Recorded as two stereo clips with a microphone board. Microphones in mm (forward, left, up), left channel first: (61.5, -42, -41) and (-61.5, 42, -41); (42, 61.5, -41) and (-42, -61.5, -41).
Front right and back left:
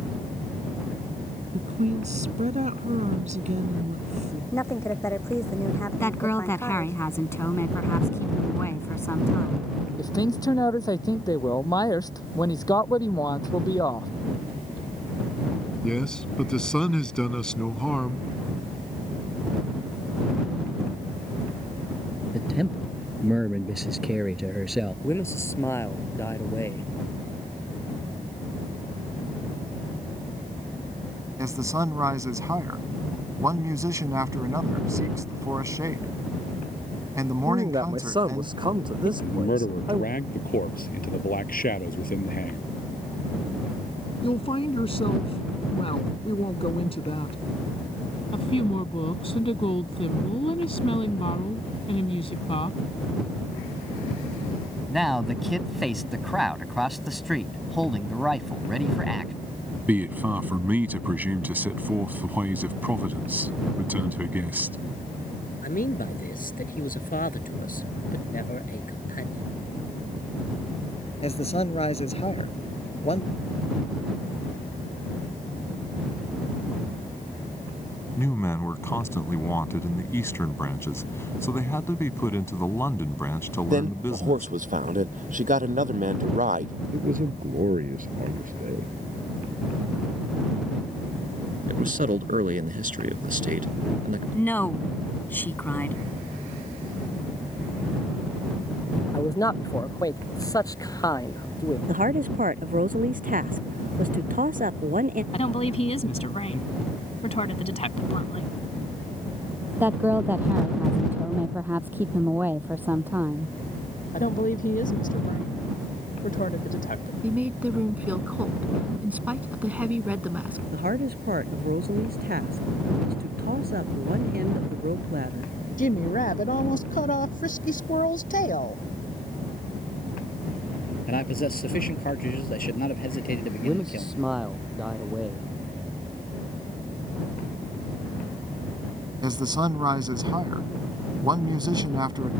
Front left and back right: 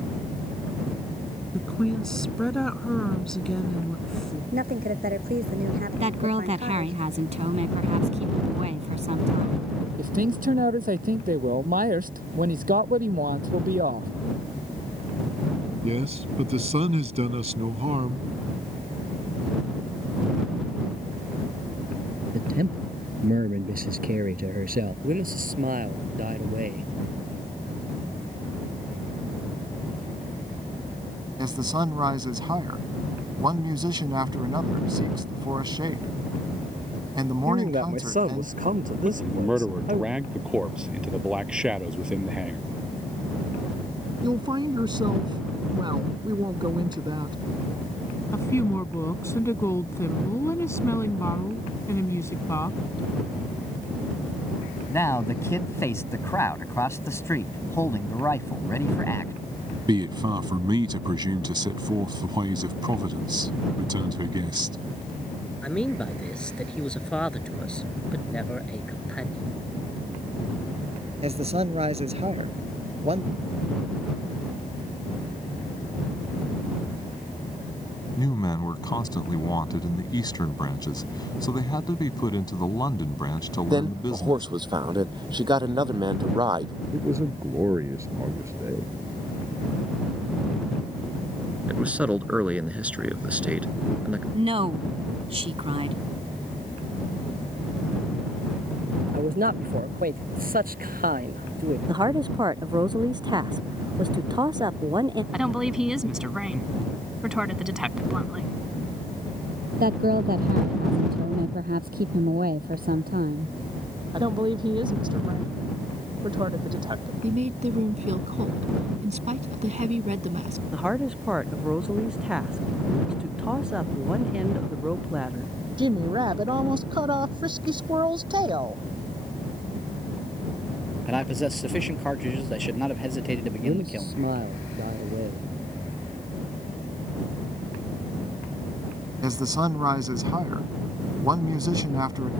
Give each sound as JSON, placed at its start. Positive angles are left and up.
{"t": 1.5, "sound": "a woman speaking", "azimuth_deg": 140}
{"t": 4.5, "sound": "a woman speaking", "azimuth_deg": -110}
{"t": 6.0, "sound": "a woman speaking", "azimuth_deg": -100}
{"t": 10.0, "sound": "a man speaking", "azimuth_deg": -100}
{"t": 15.8, "sound": "a man speaking", "azimuth_deg": -120}
{"t": 22.3, "sound": "a man speaking", "azimuth_deg": -125}
{"t": 25.0, "sound": "a man speaking", "azimuth_deg": -105}
{"t": 31.4, "sound": "a man speaking", "azimuth_deg": -160}
{"t": 37.5, "sound": "a man speaking", "azimuth_deg": -155}
{"t": 39.0, "sound": "a man speaking", "azimuth_deg": -40}
{"t": 44.2, "sound": "a woman speaking", "azimuth_deg": -75}
{"t": 48.3, "sound": "a woman speaking", "azimuth_deg": -10}
{"t": 54.9, "sound": "a man speaking", "azimuth_deg": 60}
{"t": 59.9, "sound": "a man speaking", "azimuth_deg": -145}
{"t": 65.6, "sound": "a man speaking", "azimuth_deg": -25}
{"t": 71.2, "sound": "a man speaking", "azimuth_deg": -80}
{"t": 78.2, "sound": "a man speaking", "azimuth_deg": 25}
{"t": 83.7, "sound": "a man speaking", "azimuth_deg": 175}
{"t": 86.9, "sound": "a man speaking", "azimuth_deg": 165}
{"t": 91.7, "sound": "a man speaking", "azimuth_deg": 155}
{"t": 94.3, "sound": "a woman speaking", "azimuth_deg": -105}
{"t": 99.1, "sound": "a man speaking", "azimuth_deg": -100}
{"t": 101.9, "sound": "a woman speaking", "azimuth_deg": 175}
{"t": 105.3, "sound": "a woman speaking", "azimuth_deg": -40}
{"t": 109.8, "sound": "a woman speaking", "azimuth_deg": -135}
{"t": 114.1, "sound": "a woman speaking", "azimuth_deg": -65}
{"t": 117.2, "sound": "a woman speaking", "azimuth_deg": -140}
{"t": 120.7, "sound": "a woman speaking", "azimuth_deg": 150}
{"t": 125.8, "sound": "a woman speaking", "azimuth_deg": -65}
{"t": 131.1, "sound": "a man speaking", "azimuth_deg": -35}
{"t": 133.6, "sound": "a man speaking", "azimuth_deg": -130}
{"t": 139.2, "sound": "a man speaking", "azimuth_deg": -175}